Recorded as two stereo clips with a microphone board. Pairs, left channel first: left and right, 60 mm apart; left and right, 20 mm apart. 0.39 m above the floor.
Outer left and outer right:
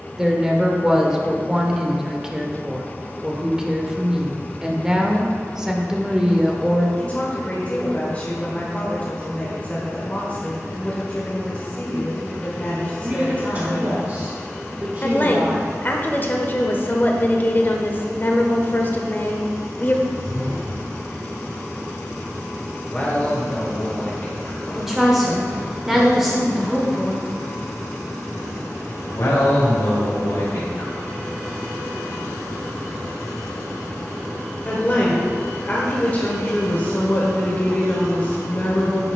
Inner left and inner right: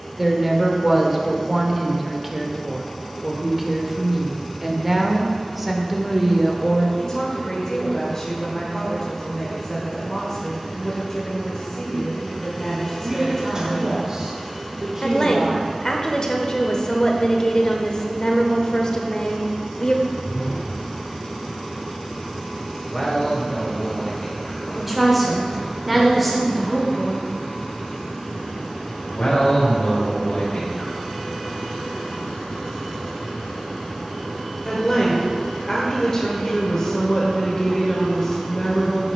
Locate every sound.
0.2 s a woman speaking: 10° right (ahead or behind), 0.9 m
7.0 s a woman speaking: 25° left (ahead or behind), 1.4 m
13.0 s a woman speaking: 30° right (ahead or behind), 1.0 m
15.0 s a woman speaking: 35° left (ahead or behind), 0.9 m
20.1 s a whoosh: 55° right (ahead or behind), 2.5 m
22.9 s a man speaking: 25° left (ahead or behind), 2 m
24.7 s a woman speaking: 5° right (ahead or behind), 1.3 m
29.1 s a man speaking: 60° left (ahead or behind), 2 m
34.6 s a woman speaking: 30° left (ahead or behind), 1.3 m